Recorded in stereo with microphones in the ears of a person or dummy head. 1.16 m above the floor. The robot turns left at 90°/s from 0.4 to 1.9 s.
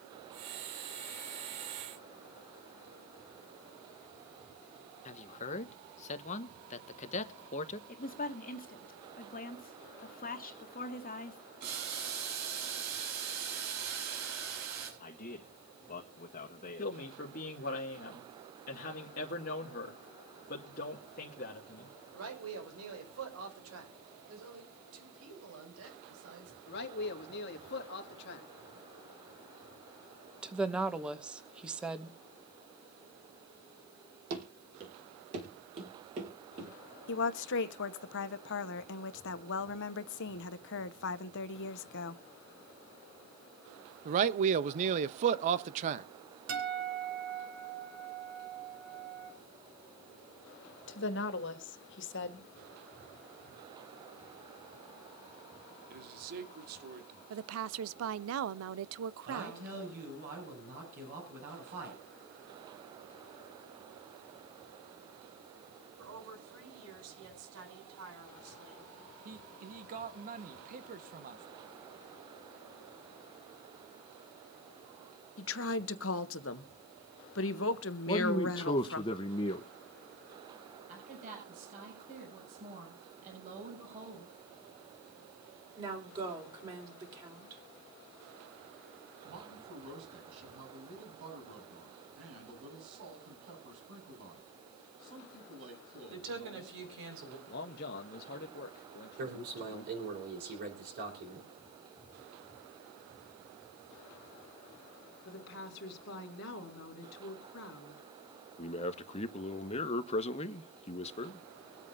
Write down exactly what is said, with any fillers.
Have you heard, said one, that the cadet quarter... It was but an instant, a glance, a flash before his eyes. I did, but without avail. Kill me for being what I am, and having ever known her, but don't think that of me. The right wheel was nearly a foot off the track. There's only two people on deck besides... The right wheel was nearly a foot off the track. To the Nautilus, he said. He walked straight towards the private parlor in which that well-remembered scene had occurred five and thirty years ago. The right wheel was nearly a foot off the track. To the Nautilus, he said. It is a sacred story. For the passers-by now amounted to a crowd. I tell you, I will not give up without a fight. For over three years, he had studied tirelessly. He, he got money, papers from us. He tried to call to them, but evoked a mere rattle. What do you toast with every meal? After that, the sky cleared once more, and lo and behold. Now go, commanded the Count. Mutton for roasting should have a little butter rubbed on it, and a little salt and pepper sprinkled on it. Some people like cloves. They took in a few cans of it. Long John was hard at work. Shervin smiled inwardly as he read this document. For the passers-by now amounted to a crowd. We may have to creep a little nearer presently, he whispered.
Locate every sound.
5.0 s a man speaking: 35° left (ahead or behind), 1.2 m
7.9 s a woman speaking: 50° left (ahead or behind), 1.6 m
11.6 s boiling: 65° right (ahead or behind), 7.5 m
15.0 s a man speaking: 50° left (ahead or behind), 1.3 m
16.8 s a man speaking: 45° left (ahead or behind), 2 m
22.1 s a man speaking: 85° right, 5.5 m
24.3 s a woman speaking: 85° right, 7 m
26.7 s a man speaking: 55° left (ahead or behind), 2.5 m
30.4 s a woman speaking: centre (ahead or behind), 1.2 m
34.3 s running footsteps: 50° right (ahead or behind), 3 m; by 36.7 s 35° right (ahead or behind), 6 m
37.1 s a woman speaking: 75° left (ahead or behind), 1.1 m
44.0 s a man speaking: 45° right (ahead or behind), 0.9 m
46.5 s a guitar: 80° right, 5 m
50.9 s a woman speaking: 70° left (ahead or behind), 1.8 m
55.9 s a man speaking: 60° right (ahead or behind), 3 m
57.3 s a woman speaking: 85° right, 0.7 m
59.2 s a man speaking: 55° right (ahead or behind), 7 m
66.0 s a woman speaking: 90° right, 8.5 m
69.2 s a man speaking: 35° right (ahead or behind), 1.1 m
75.4 s a woman speaking: 65° left (ahead or behind), 1.3 m
78.1 s a man speaking: 20° left (ahead or behind), 0.8 m
80.9 s a woman speaking: 50° right (ahead or behind), 7 m
85.8 s a woman speaking: 30° right (ahead or behind), 5 m
89.2 s a man speaking: 80° right, 8.5 m
96.1 s a woman speaking: 65° right (ahead or behind), 5.5 m
97.5 s a man speaking: 50° left (ahead or behind), 1.2 m
99.2 s a man speaking: 45° right (ahead or behind), 4.5 m
105.2 s a woman speaking: 65° left (ahead or behind), 3 m
108.6 s a man speaking: 30° left (ahead or behind), 1.4 m